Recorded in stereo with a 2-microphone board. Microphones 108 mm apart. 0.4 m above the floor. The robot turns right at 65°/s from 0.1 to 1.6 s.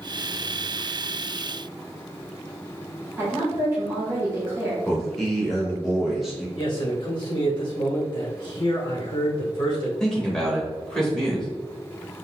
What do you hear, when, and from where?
3.2 s a woman speaking: 20° right (ahead or behind), 1.5 m
4.8 s a man speaking: 5° right (ahead or behind), 1.2 m
6.5 s a man speaking: 45° left (ahead or behind), 1.2 m
10.0 s a man speaking: 5° left (ahead or behind), 1.2 m